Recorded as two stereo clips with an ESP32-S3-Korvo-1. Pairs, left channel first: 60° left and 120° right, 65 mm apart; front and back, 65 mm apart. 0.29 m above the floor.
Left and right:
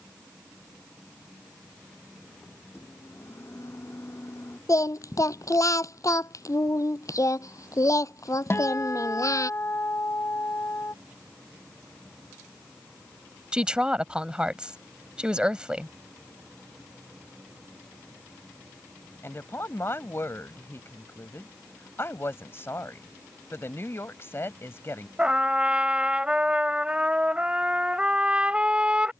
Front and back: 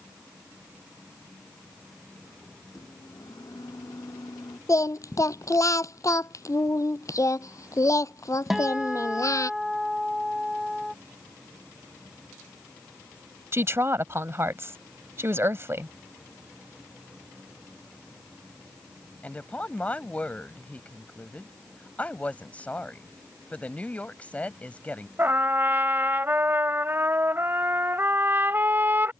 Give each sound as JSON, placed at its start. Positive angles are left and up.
{"t": 2.7, "sound": "a microwave", "azimuth_deg": 15}
{"t": 4.7, "sound": "singing", "azimuth_deg": 30}
{"t": 8.5, "sound": "a guitar", "azimuth_deg": 95}
{"t": 13.5, "sound": "a woman speaking", "azimuth_deg": 170}
{"t": 19.2, "sound": "a woman speaking", "azimuth_deg": 55}
{"t": 25.2, "sound": "a trumpet", "azimuth_deg": -175}